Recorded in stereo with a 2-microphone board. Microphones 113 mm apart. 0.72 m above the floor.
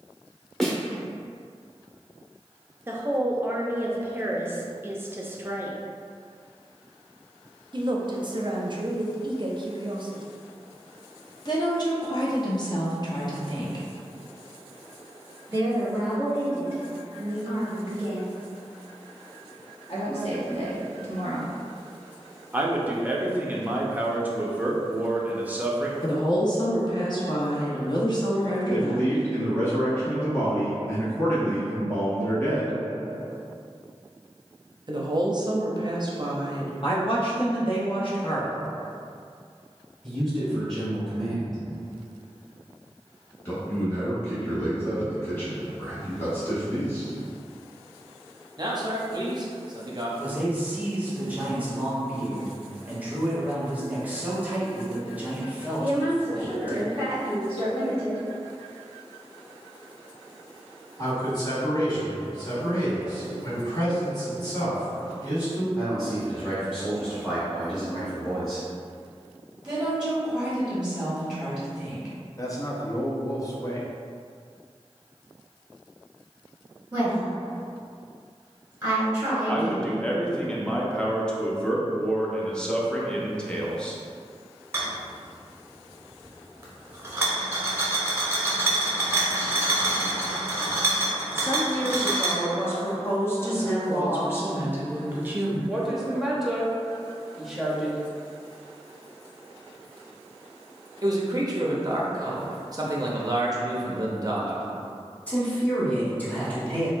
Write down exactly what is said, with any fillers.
The whole army of Paris is to strike. He looked at Sir Andrew with eager curiosity. Then Andrew quieted himself and tried to think. There the gravel ended, and the army began. I won't stay today, but tomorrow. I would do everything in my power to avert war and the suffering. And the whole summer passed by, and another summer after that. They believed in the resurrection of the body, and accordingly embalmed their dead. And the whole summer passed by, and I watched them, and they watched her. He used it for general command. Don't you never kick your legs out of the kitchen, or have you got stiff knees? Now, sir, please. Jose seized the giant's long beard and drew it around his neck so tightly that the giant fell. He must be turned fat and start limited. How could separation separate us when presence itself is to? I don't see if it's right for soldiers to fight, or it isn't right for boys. Then Ocho quieted himself and tried to think. That's not the old wolf's way. Well, I'm trying. I would do everything in my power to avert war and the suffering it entails. Some years ago it was proposed to send walls cemented into June. What is the matter? He shouted. It was a creature of a dark color, something like a large blue-and dog. It's infuriating to have to pay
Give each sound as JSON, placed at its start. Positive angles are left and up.
{"t": 0.6, "sound": "a snare drum", "side_deg": 5, "distance_m": 0.8}
{"t": 2.9, "sound": "a woman speaking", "side_deg": -20, "distance_m": 0.6}
{"t": 7.7, "sound": "a woman speaking", "side_deg": -45, "distance_m": 0.6}
{"t": 11.4, "sound": "a woman speaking", "side_deg": 40, "distance_m": 0.8}
{"t": 15.5, "sound": "a woman speaking", "side_deg": -20, "distance_m": 1.6}
{"t": 19.9, "sound": "a woman speaking", "side_deg": 55, "distance_m": 1.0}
{"t": 22.5, "sound": "a man speaking", "side_deg": -15, "distance_m": 0.5}
{"t": 26.0, "sound": "a woman speaking", "side_deg": 40, "distance_m": 1.0}
{"t": 28.7, "sound": "a man speaking", "side_deg": 20, "distance_m": 0.8}
{"t": 34.9, "sound": "a woman speaking", "side_deg": -40, "distance_m": 0.6}
{"t": 36.8, "sound": "a man speaking", "side_deg": 50, "distance_m": 1.0}
{"t": 40.0, "sound": "a man speaking", "side_deg": 0, "distance_m": 1.9}
{"t": 43.5, "sound": "a man speaking", "side_deg": 20, "distance_m": 1.1}
{"t": 48.6, "sound": "a man speaking", "side_deg": -40, "distance_m": 0.8}
{"t": 50.2, "sound": "a man speaking", "side_deg": -15, "distance_m": 0.9}
{"t": 55.8, "sound": "a woman speaking", "side_deg": 25, "distance_m": 1.8}
{"t": 61.0, "sound": "a man speaking", "side_deg": 40, "distance_m": 1.7}
{"t": 65.8, "sound": "a man speaking", "side_deg": 0, "distance_m": 0.9}
{"t": 69.6, "sound": "a woman speaking", "side_deg": -5, "distance_m": 1.2}
{"t": 72.4, "sound": "a man speaking", "side_deg": 30, "distance_m": 0.5}
{"t": 76.9, "sound": "a woman speaking", "side_deg": -20, "distance_m": 1.9}
{"t": 79.5, "sound": "a man speaking", "side_deg": 5, "distance_m": 0.6}
{"t": 84.7, "sound": "a rattle", "side_deg": -20, "distance_m": 1.0}
{"t": 91.3, "sound": "a woman speaking", "side_deg": 20, "distance_m": 0.9}
{"t": 93.4, "sound": "a woman speaking", "side_deg": -20, "distance_m": 0.7}
{"t": 95.7, "sound": "a woman speaking", "side_deg": -5, "distance_m": 0.9}
{"t": 101.0, "sound": "a man speaking", "side_deg": -35, "distance_m": 0.5}
{"t": 105.3, "sound": "a man speaking", "side_deg": 15, "distance_m": 1.3}